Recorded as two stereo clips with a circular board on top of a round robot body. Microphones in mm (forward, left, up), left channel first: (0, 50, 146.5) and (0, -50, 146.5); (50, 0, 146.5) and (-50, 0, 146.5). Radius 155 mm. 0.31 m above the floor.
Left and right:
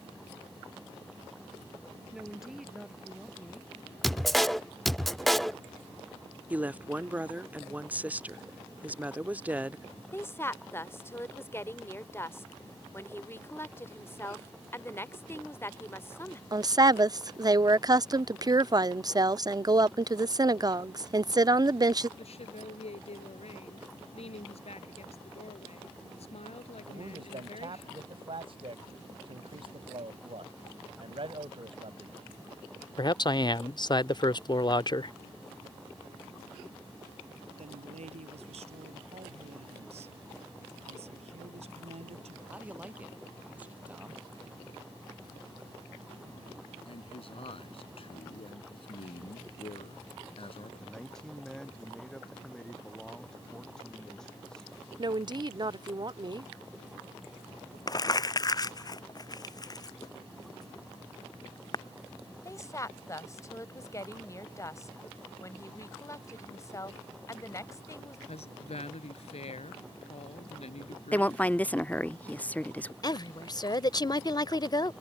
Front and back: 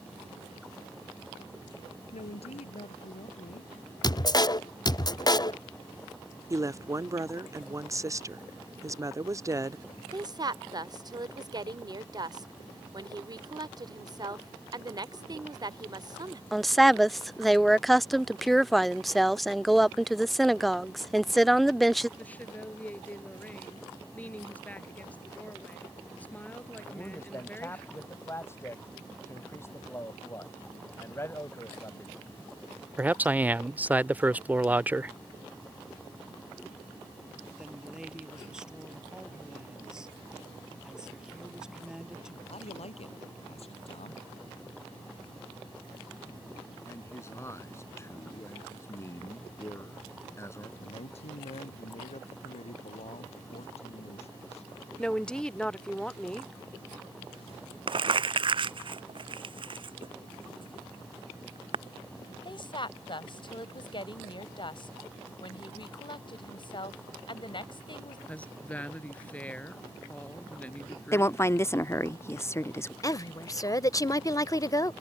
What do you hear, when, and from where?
2.1 s a woman speaking: 5° right
4.0 s a man speaking: straight ahead
6.5 s a woman speaking: 155° right
10.1 s a woman speaking: 150° left
16.5 s a woman speaking: 90° right
22.2 s a woman speaking: 75° left
26.9 s a man speaking: 65° right
33.0 s a man speaking: 110° left
37.6 s a woman speaking: 100° right
42.5 s a man speaking: 15° right
46.9 s a man speaking: 60° left
50.8 s a man speaking: 5° left
55.0 s a woman speaking: 80° right
57.9 s crumpling: 140° left
62.5 s a woman speaking: 30° left
68.3 s a woman speaking: 75° left
71.1 s a woman speaking: 30° left
73.0 s a woman speaking: 50° left